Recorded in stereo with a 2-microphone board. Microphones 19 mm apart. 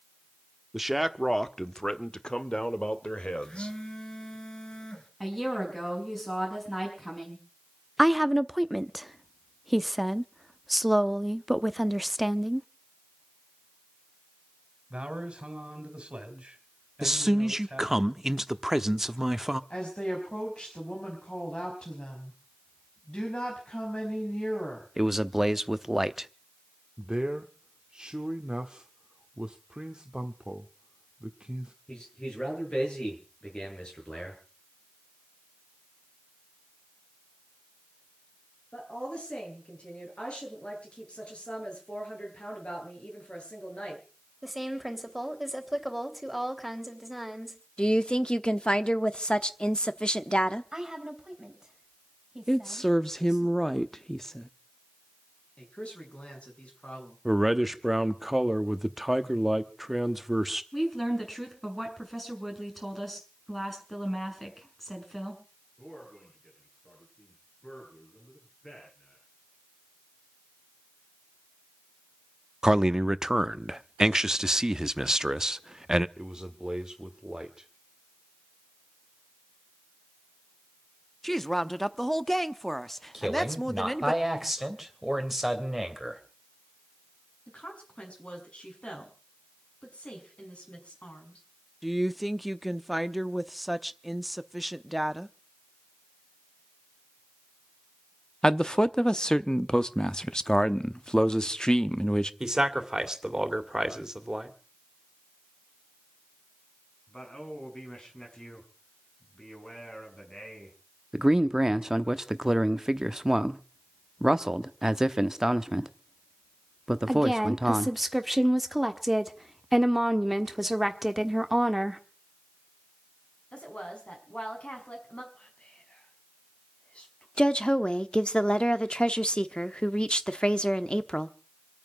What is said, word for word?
The shack rocked and threatened to come down about their heads. A year ago, you saw this night coming. I have an appointment, he said, slowly but with understanding. Bowers hung on to the sledge. As soon as you come into the presence of my father. As they approached, the woman called out to them, "Do not come any nearer." It was ablaze with light. There, sure enough, was Prince Bumpo, the king's... He's, he's rather busy, began Mister Blair. But all the same, he continued, I shouldn't like to keep such a sum as four hundred pound about me, even for a single night. The same principle is applicable to all kinds of designs. Do you think you can find her with such insufficient data? I have an appointment, he said. It serves him right, he said. A cursory glance at these problems. A reddish-brown color with the tiger-like transverse... We've learned the truth of what Professor Woodley told us last Philomathic, said Phil. We're going to get him started seeing burglars under the bed now. Carlini returned, anxious to see his mistress, and it was ablaze with light. She's rounded up the whole gang for us, Killing, and that's more than anybody... not by accident or in sudden anger. The consequence was that she fell, but safe in the Smith's arms. Do you think you can find her with such insufficient data? At the foot of a certain postmaster's garden flows a stream in which he sacrificed the vulgar prizes of life. But oh, Beamish nephew, beware of the day. The green branch on which the glittering figure swung rustled as if in astonishment, but the Again, voice went on. A subscription was collected, and a monument was erected in her honor. Thus it was that, while a Catholic among... Judge Hoey gives the letter of a treasure seeker who reached the Fraser in April.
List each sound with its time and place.
0.7 s a man speaking: 15° right (ahead or behind), 1.0 m; by 3.8 s 65° left (ahead or behind), 2.5 m
3.4 s a phone buzzing: 40° left (ahead or behind), 3 m
5.2 s a woman speaking: 15° left (ahead or behind), 6 m
8.0 s a woman speaking: 5° right (ahead or behind), 0.6 m
14.9 s a man speaking: 70° right (ahead or behind), 2.5 m
17.0 s a man speaking: 25° right (ahead or behind), 0.8 m
19.7 s a woman speaking: 55° left (ahead or behind), 5 m
25.0 s a man speaking: 20° right (ahead or behind), 0.7 m
27.0 s a man speaking: 40° right (ahead or behind), 1.2 m
31.9 s a man speaking: 55° left (ahead or behind), 8.5 m
38.7 s a woman speaking: 70° left (ahead or behind), 9 m
44.4 s a woman speaking: 5° right (ahead or behind), 3.5 m
47.8 s a woman speaking: 45° left (ahead or behind), 0.9 m
50.7 s a woman speaking: 25° right (ahead or behind), 5 m
52.5 s a woman speaking: 15° left (ahead or behind), 0.7 m
55.6 s a man speaking: 80° left, 7 m
57.2 s a man speaking: 15° right (ahead or behind), 1.2 m
60.7 s a woman speaking: 10° left (ahead or behind), 6 m
65.8 s a man speaking: 45° left (ahead or behind), 8.5 m
72.6 s a man speaking: 35° right (ahead or behind), 0.6 m
76.2 s a man speaking: 30° right (ahead or behind), 1.6 m
81.2 s a woman speaking: 10° left (ahead or behind), 0.8 m
83.1 s a man speaking: 5° right (ahead or behind), 3 m
87.5 s a woman speaking: 75° left (ahead or behind), 6.5 m
91.8 s a woman speaking: 5° right (ahead or behind), 0.7 m
98.4 s a man speaking: 35° left (ahead or behind), 0.7 m
102.4 s a man speaking: 35° right (ahead or behind), 2.5 m
107.1 s a man speaking: 45° left (ahead or behind), 6 m
111.1 s a man speaking: 30° right (ahead or behind), 1.0 m
117.1 s a woman speaking: 10° right (ahead or behind), 1.4 m
123.5 s a woman speaking: 80° left, 5.5 m
125.3 s whispering: 80° left, 5 m
127.4 s a woman speaking: 50° left (ahead or behind), 0.9 m